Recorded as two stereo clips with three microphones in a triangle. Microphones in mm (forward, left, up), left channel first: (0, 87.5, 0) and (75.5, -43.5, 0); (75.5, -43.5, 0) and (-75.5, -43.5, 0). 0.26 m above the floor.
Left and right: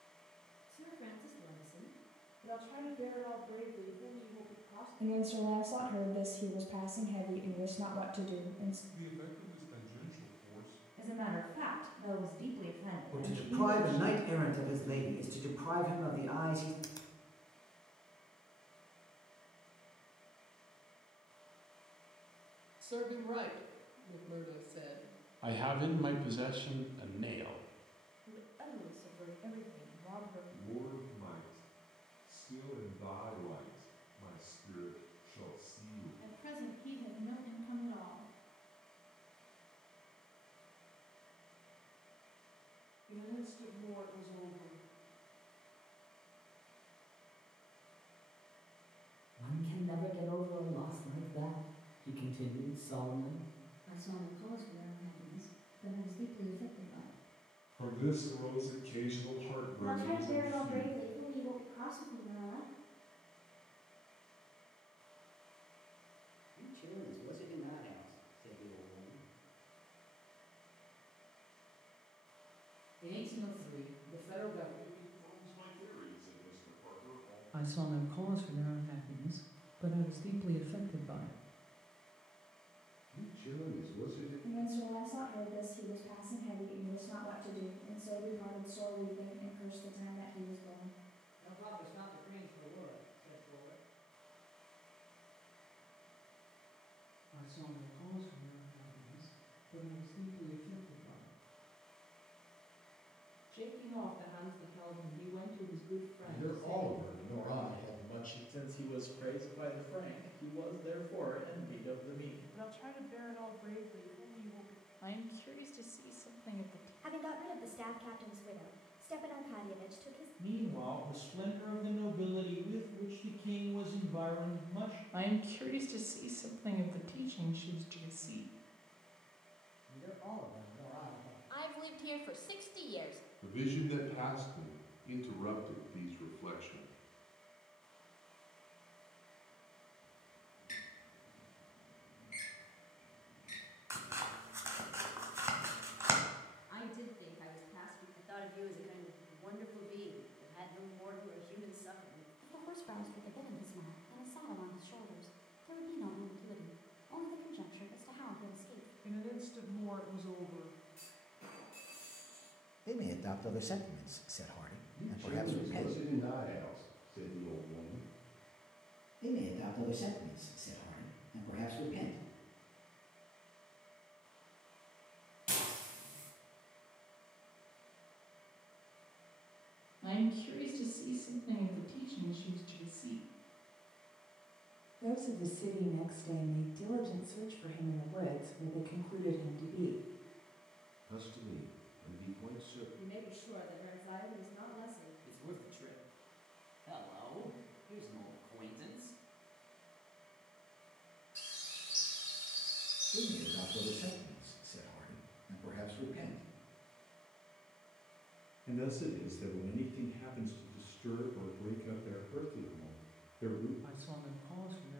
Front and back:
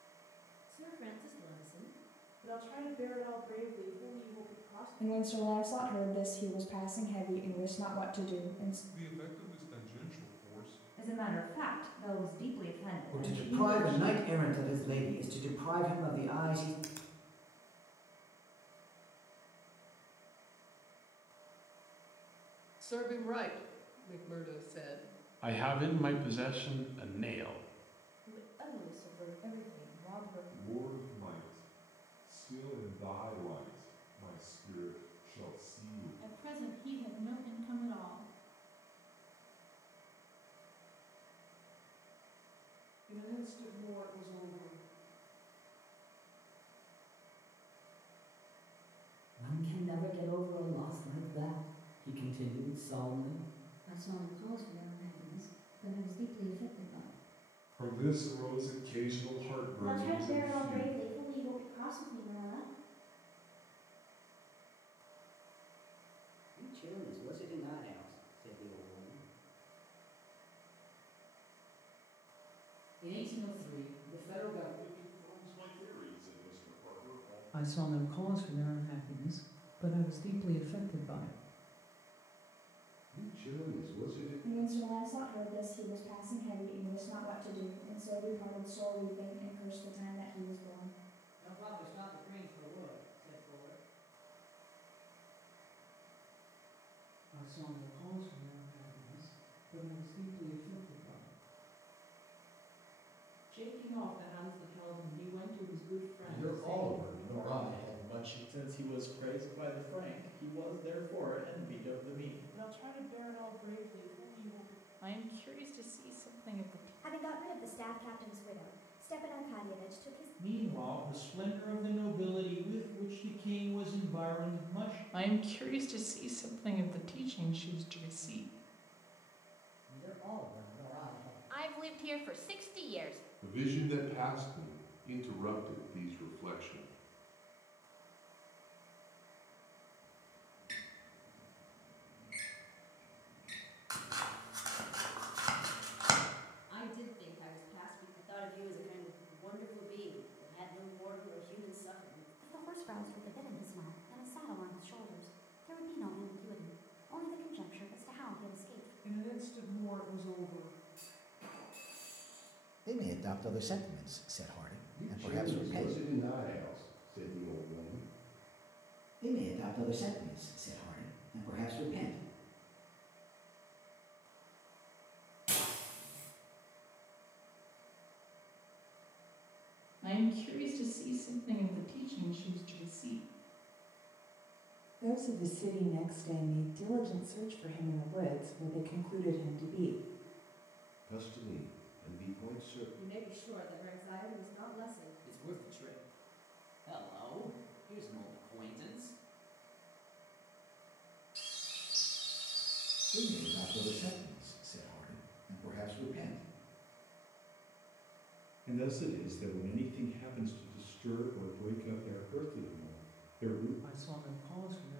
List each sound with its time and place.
0.7 s a woman speaking: 160° left, 3.5 m
2.4 s a woman speaking: 170° left, 4 m
5.0 s a woman speaking: 35° right, 1.6 m
8.9 s a man speaking: 75° right, 1.3 m
11.0 s a woman speaking: 55° right, 2 m
13.1 s a man speaking: 130° right, 3 m
16.8 s a finger snap: 70° left, 1.1 m
22.8 s a woman speaking: 85° right, 1.6 m
25.4 s a man speaking: 105° right, 1.3 m
28.3 s a woman speaking: 130° right, 1.3 m
30.5 s a man speaking: straight behind, 3 m
36.2 s a woman speaking: 140° left, 3 m
43.1 s a woman speaking: 165° left, 5 m
49.4 s a man speaking: 170° left, 4.5 m
53.9 s a woman speaking: 165° right, 4 m
57.8 s a man speaking: 130° left, 1.8 m
59.8 s a woman speaking: 165° right, 5 m
66.6 s a man speaking: 130° left, 2.5 m
73.0 s a man speaking: 170° right, 3.5 m
74.8 s a man speaking: 170° left, 4.5 m
77.5 s a woman speaking: 15° right, 1.0 m
83.1 s a man speaking: 170° left, 4 m
84.4 s a woman speaking: 170° right, 4 m
91.4 s a man speaking: 155° left, 4.5 m
97.3 s a woman speaking: 165° left, 3.5 m
103.5 s a woman speaking: straight behind, 4.5 m
106.2 s a man speaking: 140° left, 3.5 m
108.5 s a man speaking: 170° right, 5 m
112.5 s a woman speaking: 155° right, 1.4 m
115.0 s a woman speaking: 140° left, 0.9 m
117.0 s a woman speaking: 20° left, 1.2 m
120.4 s a man speaking: 125° right, 2 m
125.1 s a woman speaking: 100° right, 1.3 m
129.9 s a man speaking: 165° right, 1.8 m
131.5 s a woman speaking: 105° left, 1.0 m
133.4 s a man speaking: 150° left, 2 m
140.0 s a squeak: 155° left, 3 m
143.9 s scissors: 125° right, 1.3 m
146.7 s a woman speaking: 50° left, 3 m
148.2 s a woman speaking: 25° left, 1.6 m
152.4 s a woman speaking: 70° left, 1.6 m
159.0 s a woman speaking: 25° left, 2 m
161.0 s a clunk: 160° left, 4 m
162.9 s a man speaking: 160° left, 0.9 m
165.0 s a man speaking: 170° left, 4.5 m
169.2 s a man speaking: 135° left, 2.5 m
175.5 s dishes clattering: 150° left, 4.5 m
180.0 s a woman speaking: straight behind, 4 m
185.0 s a woman speaking: straight behind, 3.5 m
191.1 s a man speaking: 5° right, 2.5 m
193.0 s a woman speaking: 160° left, 3 m
195.2 s a man speaking: 135° right, 2 m
201.3 s a bird: 45° left, 2.5 m
203.1 s a man speaking: 165° right, 3.5 m
208.7 s a man speaking: 165° right, 3.5 m
213.8 s a woman speaking: 130° right, 1.2 m